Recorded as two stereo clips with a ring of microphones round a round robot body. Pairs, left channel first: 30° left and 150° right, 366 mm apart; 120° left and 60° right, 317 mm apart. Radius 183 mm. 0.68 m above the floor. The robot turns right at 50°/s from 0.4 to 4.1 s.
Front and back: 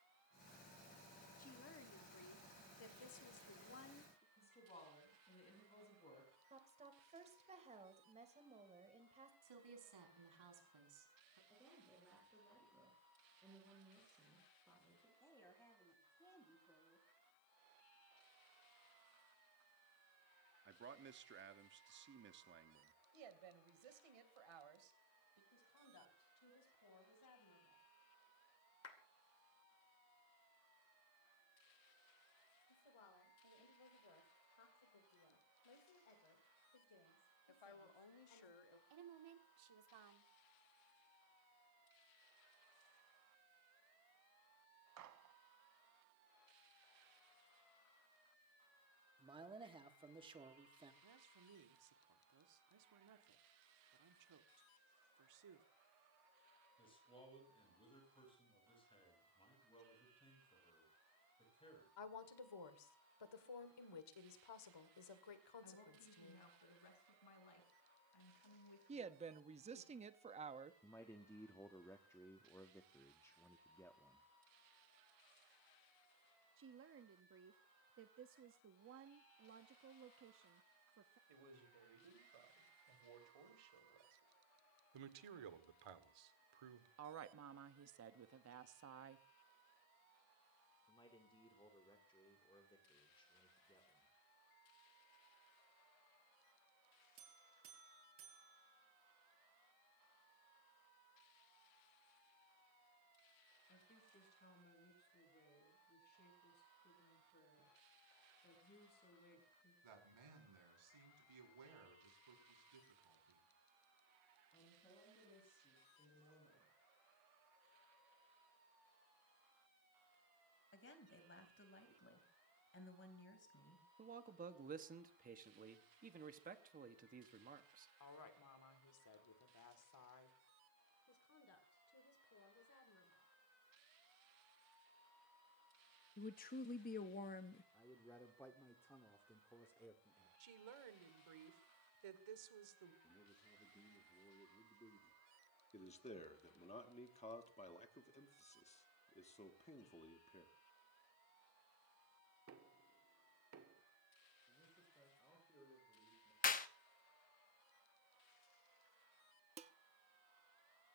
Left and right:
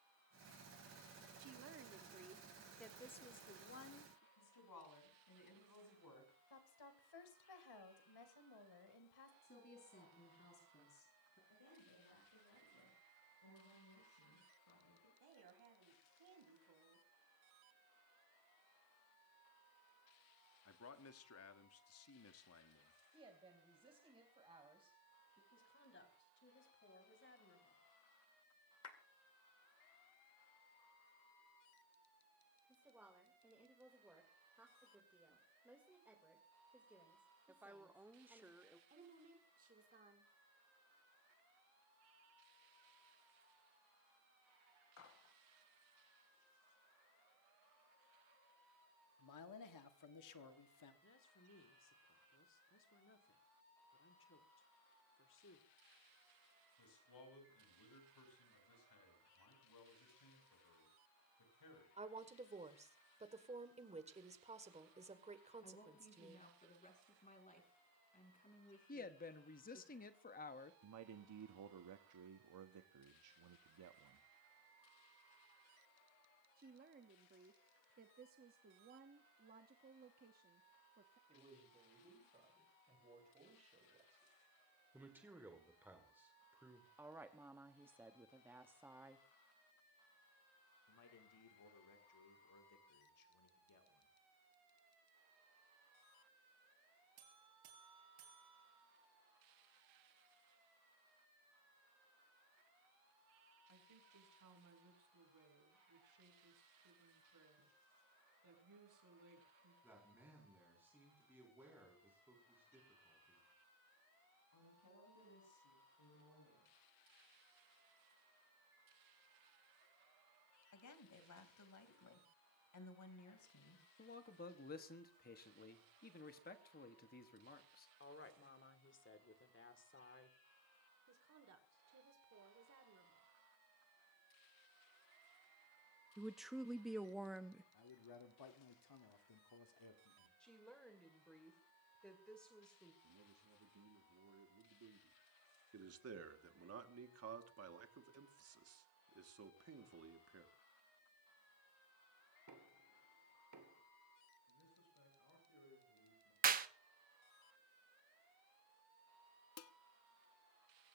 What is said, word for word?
She learned in brief that this was the one. Mister Waller, in the intervals of work, Klopstock first beheld Meta Moeller in past. Sylvia sat in the house place. Again, they laughed with anyway. And the one listening thought they are having candy for her. I brought Mister Adams to see Miss Langmore. He had been resisting it for hours. His conduct to his poor was admirable. Mister Waller, in the intervals of work, talked a good deal, mostly Edward, his doings. If I were only sure. If... In a moment, she was gone. A mile and a half from the shore we found. As for me, said Pompous, I swear nothing, but I'm choked. Forsooth. The squalid and withered person of this hag might well entertain for her the carriage. I want a divorce, but the form in which it is possible is of great consequence to me. I won't leave you now for the rest of my life. I'm coming with you. He had been resisting it for hours. He might indeed hold a rectory or a vicarage when he could get one. She learned in brief that this was the one logical location for... It was very proud and wore toy show dresses. The material of the palace proved... All right, Mama, he said with a vast sigh. He might indeed hold a rectory or a vicarage when he could get one. I think just how my lips will wail with shapeless quivering prayer, that here so late... That man there seemed to be aware of his hopeless difficulty. And held in his seat in the moment. Again, they laughed delightedly, and the one nearest me... The Wogglebug listened patiently, even respectfully, to these remarks. All right, Mama, he said with a vast sigh. His conduct to his poor was admirable. It would truly be a worm. I would rather bite my tongue off than cause air from him. She learned in brief that this was the... I never saw the game of war with the baby. It is there that monotony caused by lack of emphasis is so painfully apparent.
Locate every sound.
1.4 s a woman speaking: 40° right, 1.5 m; by 4.3 s 95° left, 1.5 m
4.4 s a woman speaking: 105° left, 6.5 m
6.5 s a woman speaking: 135° left, 2.5 m
9.4 s a woman speaking: 175° right, 5 m
11.5 s a woman speaking: 120° left, 9 m
15.2 s a woman speaking: 55° right, 4 m
20.6 s a man speaking: 155° left, 1.1 m
23.1 s a woman speaking: 135° right, 3 m
25.5 s a woman speaking: 70° left, 5 m
28.8 s a clap: 80° left, 2.5 m
32.7 s a woman speaking: 25° left, 3 m
37.5 s a woman speaking: 25° left, 1.5 m
38.9 s a woman speaking: 125° right, 2 m
45.0 s a gunshot: 170° left, 0.9 m
49.2 s a man speaking: 135° left, 1.5 m
51.0 s a woman speaking: 175° left, 1.6 m
56.8 s a man speaking: 105° left, 6 m
62.0 s a woman speaking: 10° left, 2 m
65.6 s a woman speaking: 55° left, 5.5 m
68.9 s a woman speaking: 155° left, 0.8 m
70.8 s a man speaking: 50° right, 0.9 m
76.6 s a woman speaking: 110° right, 0.8 m
81.3 s a man speaking: 130° right, 4 m
84.9 s a man speaking: 145° right, 1.8 m
87.0 s a woman speaking: 140° right, 0.9 m
90.9 s a man speaking: 105° left, 2.5 m
97.2 s a buzzer: 95° right, 3.5 m
103.7 s a woman speaking: 35° right, 7 m
109.8 s a man speaking: 145° right, 5.5 m
114.5 s a woman speaking: 105° left, 7 m
120.7 s a woman speaking: 90° left, 3.5 m
124.0 s a man speaking: 160° left, 1.1 m
128.0 s a woman speaking: 70° left, 2 m
131.1 s a woman speaking: 25° right, 2 m
136.2 s a man speaking: 30° left, 0.6 m
137.7 s a man speaking: 115° left, 1.4 m
140.4 s a woman speaking: 150° right, 2.0 m
143.0 s a man speaking: 45° right, 1.9 m
145.7 s a man speaking: 40° right, 1.6 m
152.5 s knocking: 100° right, 1.7 m
154.5 s a man speaking: 115° left, 9 m
156.4 s a clap: 20° right, 0.9 m
159.6 s dishes clattering: 145° left, 0.6 m